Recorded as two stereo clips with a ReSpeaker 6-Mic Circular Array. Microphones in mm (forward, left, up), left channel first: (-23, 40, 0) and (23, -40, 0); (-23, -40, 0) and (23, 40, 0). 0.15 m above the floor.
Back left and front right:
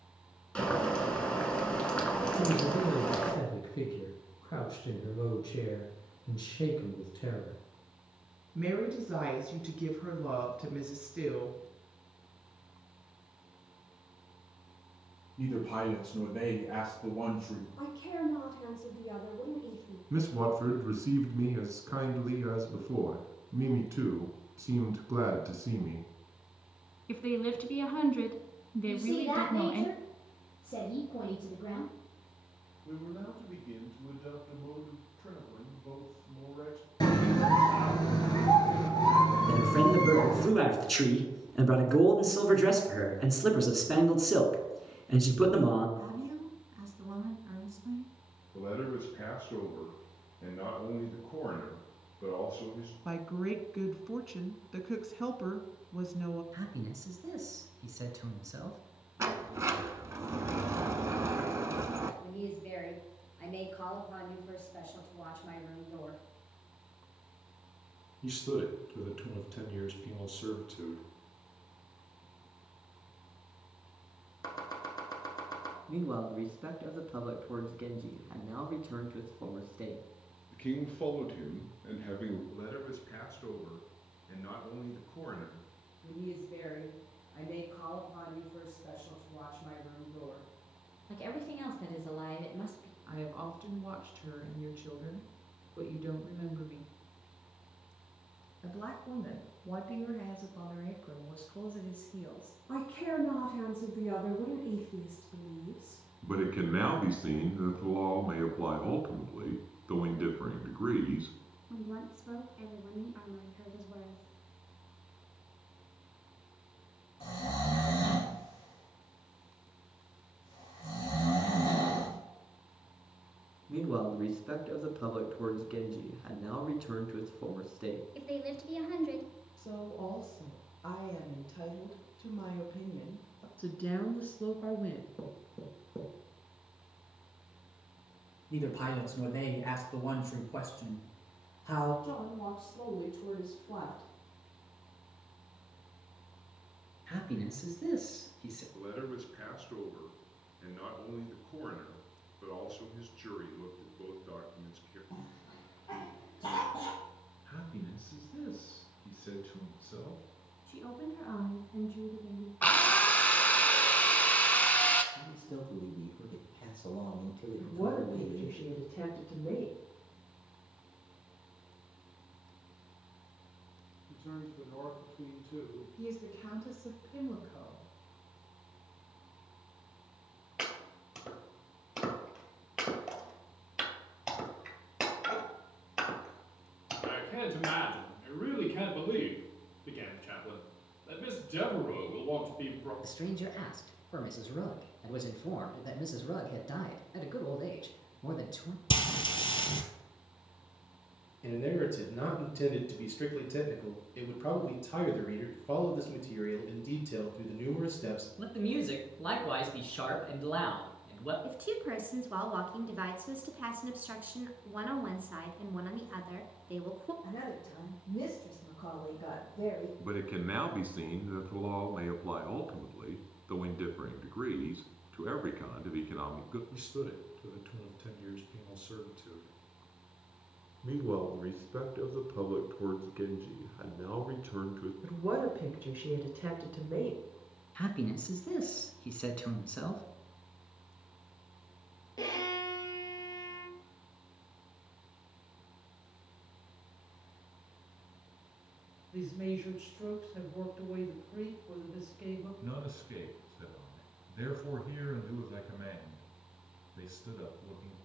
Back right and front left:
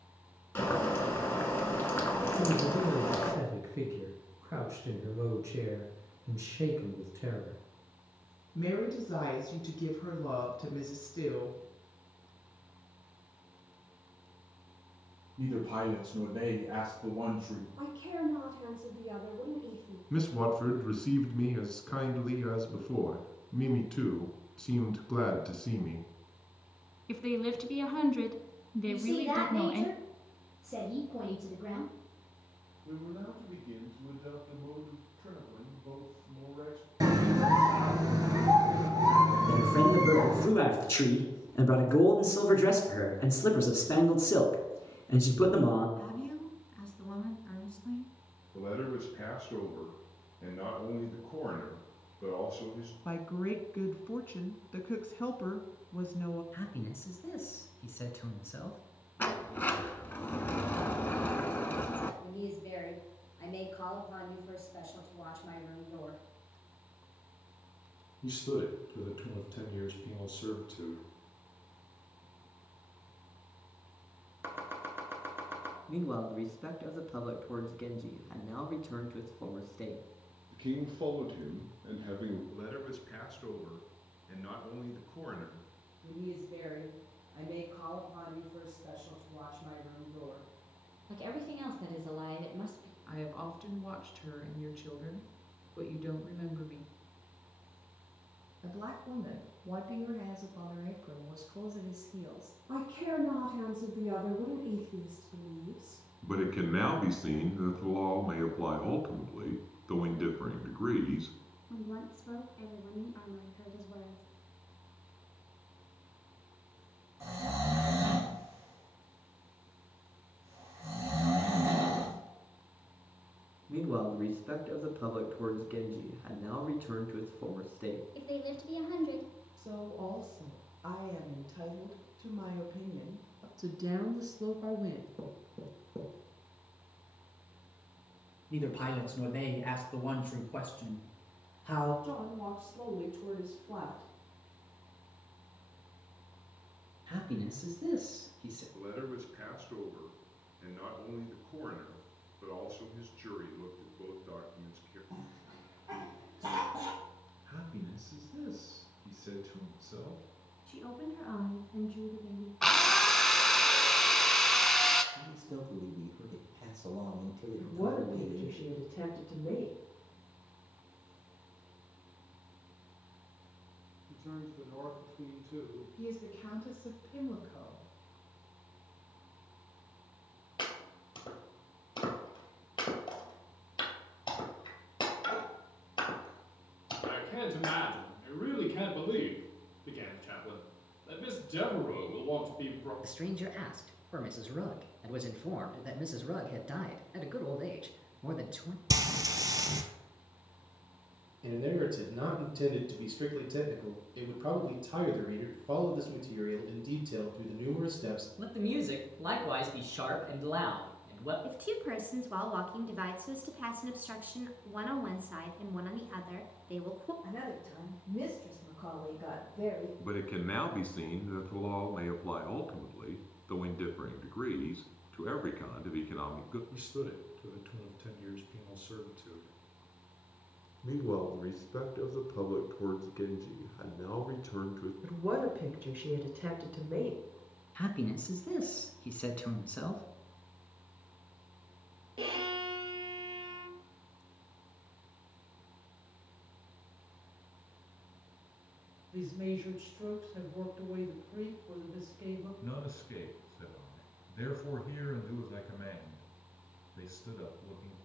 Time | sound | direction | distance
0.6 | boiling | 170° right | 1.8 m
2.3 | a man speaking | 105° left | 2.5 m
8.6 | a woman speaking | 135° right | 2.5 m
15.4 | a man speaking | 40° left | 3 m
17.8 | a woman speaking | 85° left | 3 m
20.1 | a man speaking | 40° right | 1.8 m
27.1 | a woman speaking | 165° left | 1.1 m
28.9 | a woman speaking | 145° left | 2.5 m
32.9 | a man speaking | 40° left | 3.5 m
37.0 | a scream | 95° left | 1.9 m
39.5 | a man speaking | 155° right | 1.8 m
46.0 | a woman speaking | 50° right | 1.6 m
48.5 | a man speaking | 170° left | 3.5 m
53.0 | a woman speaking | 150° right | 1.0 m
56.5 | a man speaking | 75° right | 1.3 m
59.2 | a sliding door | 70° right | 0.8 m
62.2 | a woman speaking | 170° right | 3 m
68.2 | a man speaking | 155° right | 4 m
74.4 | chopping | 115° left | 1.4 m
75.9 | a man speaking | 40° right | 1.0 m
80.5 | a man speaking | 45° left | 2 m
82.5 | a man speaking | 155° left | 2 m
86.0 | a woman speaking | 70° left | 2 m
91.1 | a woman speaking | 60° left | 3 m
93.1 | a woman speaking | 30° right | 1.6 m
98.6 | a woman speaking | 55° left | 1.5 m
102.7 | a woman speaking | 55° left | 1.9 m
106.2 | a man speaking | 15° right | 1.2 m
111.7 | a woman speaking | 135° right | 1.4 m
117.2 | snoring | 120° left | 4 m
123.7 | a man speaking | 10° left | 1.6 m
128.2 | a woman speaking | 145° right | 2 m
129.6 | a woman speaking | 90° left | 3 m
133.6 | a woman speaking | 60° left | 1.5 m
135.2 | knocking | 40° left | 1.7 m
138.5 | a man speaking | 170° left | 2.5 m
142.0 | a woman speaking | 135° left | 4 m
147.1 | a man speaking | 35° left | 2 m
148.7 | a man speaking | 25° left | 2 m
155.1 | a cough | 95° left | 4 m
157.4 | a man speaking | 60° left | 2.0 m
160.7 | a woman speaking | 170° left | 1.4 m
162.6 | a drill | 160° left | 0.6 m
165.1 | a man speaking | 100° left | 3.5 m
167.6 | a woman speaking | 175° left | 3 m
174.1 | a man speaking | 115° left | 3.5 m
176.0 | a woman speaking | 175° left | 4 m
180.6 | chopping | 145° right | 2 m
187.0 | a man speaking | 175° right | 3.5 m
193.0 | a man speaking | 135° left | 1.8 m
198.9 | frying | 105° left | 0.8 m
201.4 | a man speaking | 60° left | 2.5 m
208.4 | a man speaking | 55° left | 1.9 m
211.4 | a woman speaking | straight ahead | 1.4 m
217.2 | a woman speaking | 130° left | 4.5 m
220.0 | a man speaking | 85° right | 1.0 m
226.7 | a man speaking | 5° left | 1.8 m
230.8 | a man speaking | 110° right | 1.3 m
235.0 | a woman speaking | straight ahead | 2 m
237.8 | a man speaking | straight behind | 1.2 m
242.2 | a violin | 75° left | 0.5 m
249.1 | a man speaking | 15° left | 3.5 m
252.6 | a man speaking | 95° right | 1.6 m